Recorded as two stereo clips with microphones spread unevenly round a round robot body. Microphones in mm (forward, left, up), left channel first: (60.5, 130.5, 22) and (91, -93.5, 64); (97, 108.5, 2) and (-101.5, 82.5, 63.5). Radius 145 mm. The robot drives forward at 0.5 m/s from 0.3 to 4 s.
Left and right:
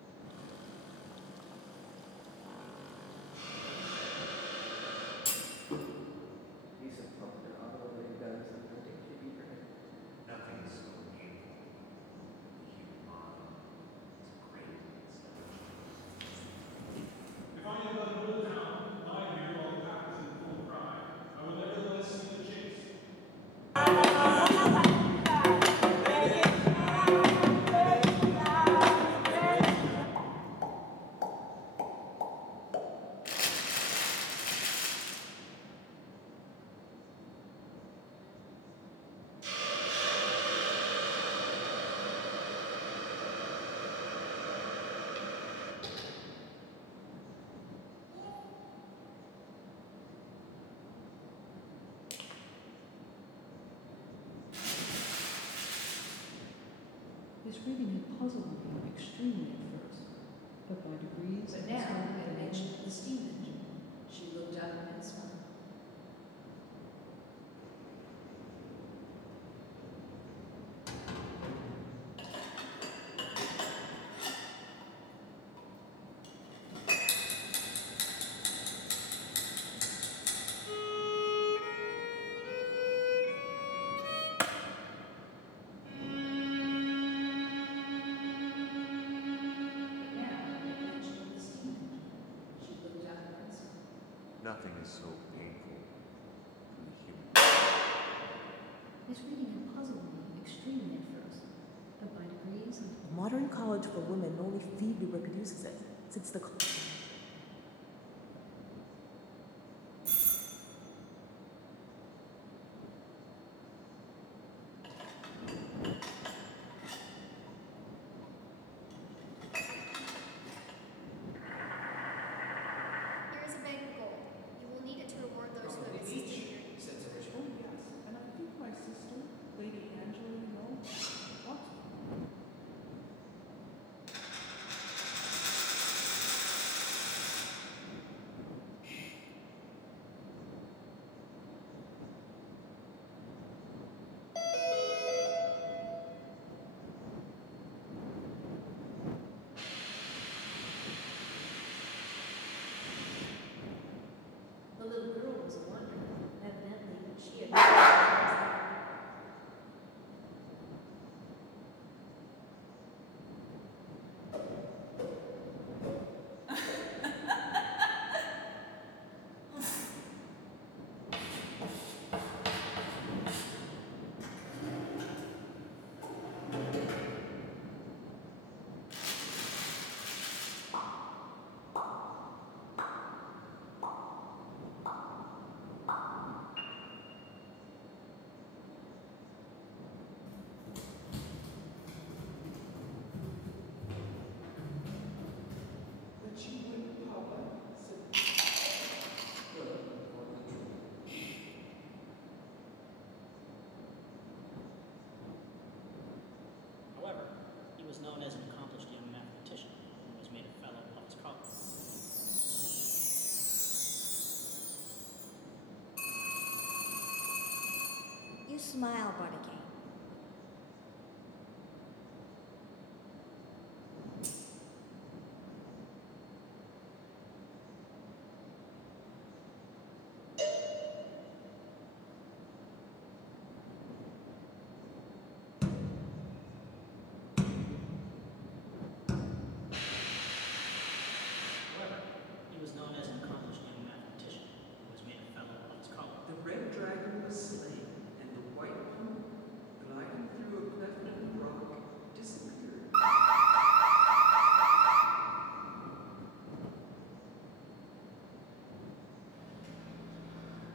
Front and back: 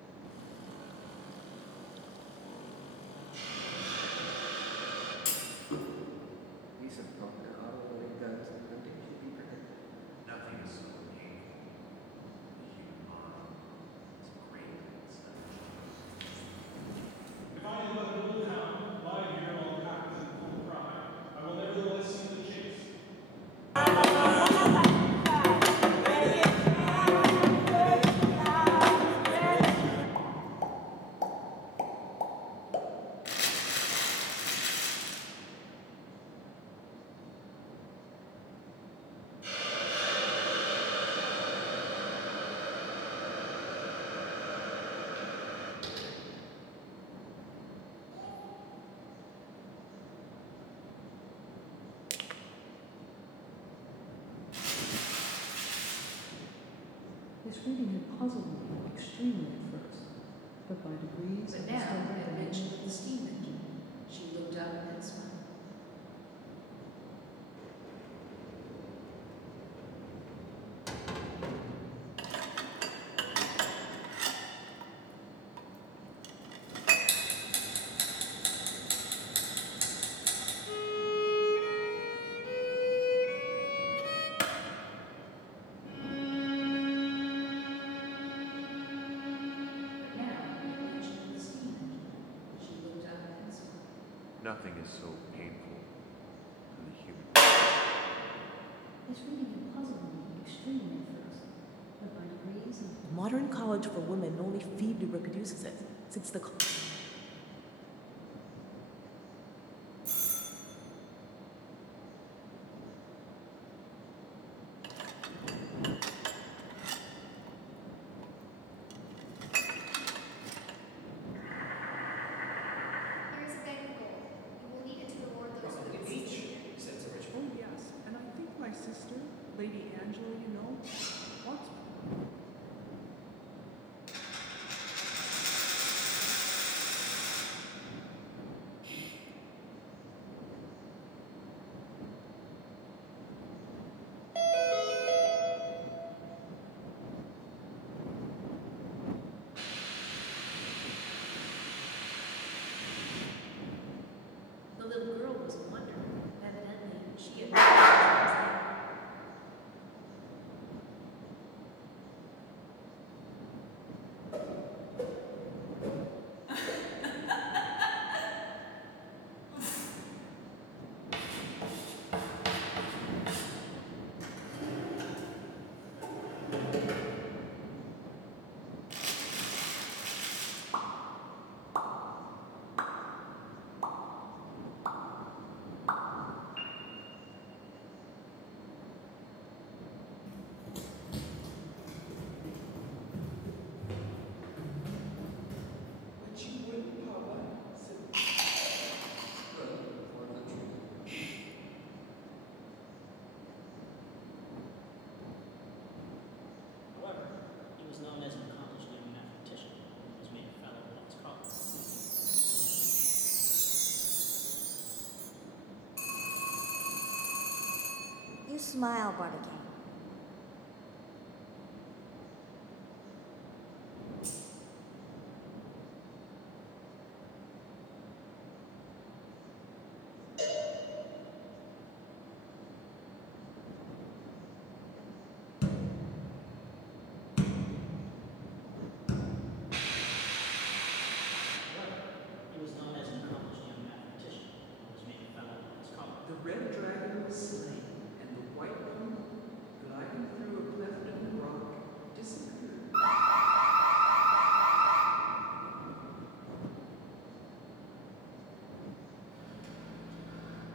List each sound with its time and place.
3.3 s a hiss: 175° right, 1.0 m
5.2 s a clunk: 30° left, 1.3 m
6.8 s a man speaking: 175° left, 0.8 m
10.2 s a man speaking: 165° right, 3 m
15.3 s a bird: 130° right, 0.9 m
17.6 s a man speaking: 105° left, 3.5 m
23.8 s singing: 30° left, 0.6 m
30.1 s a pop: 65° left, 1.2 m
33.2 s crumpling: 45° left, 1.3 m
39.4 s a hiss: 105° right, 0.6 m
45.8 s tapping: 175° right, 4 m
48.1 s a child speaking: 135° right, 2.5 m
52.1 s crushing: 155° left, 0.5 m
54.5 s crumpling: 140° right, 2.5 m
57.4 s a woman speaking: 65° left, 0.8 m
61.5 s a woman speaking: 155° left, 2.5 m
67.6 s a sliding door: 100° left, 1.1 m
72.2 s dishes clattering: 165° left, 0.8 m
77.1 s ticking: 125° left, 2.0 m
80.7 s a violin: 50° left, 0.8 m
84.4 s a clap: 5° left, 0.9 m
85.8 s a violin: 45° right, 1.3 m
90.0 s a woman speaking: 155° right, 2 m
94.4 s a man speaking: 75° left, 0.6 m
97.3 s breaking glass: 95° left, 3 m
99.1 s a woman speaking: 105° right, 0.9 m
103.0 s a woman speaking: 60° left, 0.5 m
106.6 s a snare drum: 95° left, 2.5 m
110.0 s a doorbell: 115° right, 1.9 m
114.8 s dishes clattering: 175° right, 0.5 m
121.3 s boiling: 45° left, 2 m
123.3 s a woman speaking: 40° right, 1.1 m
125.6 s a man speaking: 140° left, 3 m
127.3 s a woman speaking: 150° left, 0.7 m
130.8 s a zipper: 40° left, 2.5 m
134.1 s a dropped coin: 55° left, 3 m
138.8 s whispering: 110° left, 0.6 m
144.3 s a doorbell: 80° left, 1.7 m
149.6 s a hiss: 170° right, 2.5 m
154.8 s a woman speaking: 165° right, 1.4 m
157.5 s a dog barking: 25° left, 2.5 m
164.3 s a whoosh: 100° left, 3 m
166.5 s a giggle: 10° right, 1.4 m
171.1 s writing: 135° right, 0.6 m
174.2 s a drawer: 115° left, 3.5 m
178.9 s crumpling: 130° left, 1.5 m
180.7 s a pop: 160° left, 1.3 m
186.6 s a piano: 50° left, 3 m
190.3 s running footsteps: 65° left, 1.2 m; by 196.0 s 100° left, 5.5 m
196.2 s a woman speaking: 140° left, 3.5 m
198.1 s chewing: 80° right, 0.9 m
199.5 s a man speaking: 155° right, 3 m
201.1 s whispering: 75° left, 0.6 m
206.9 s a man speaking: 15° right, 1.0 m
211.4 s a chime: 155° left, 0.8 m
216.0 s a phone ringing: 80° left, 2 m
218.5 s a woman speaking: 95° left, 0.6 m
224.2 s keys jangling: 105° right, 2.0 m
230.4 s a cowbell: 120° right, 1.8 m
235.6 s a thud: 5° left, 1.3 m
239.7 s a hiss: 170° left, 1.1 m
241.7 s a man speaking: 75° right, 2.5 m
246.2 s a woman speaking: 120° right, 1.8 m
252.9 s an alarm: 100° right, 0.7 m
259.3 s a microwave: 165° left, 3.5 m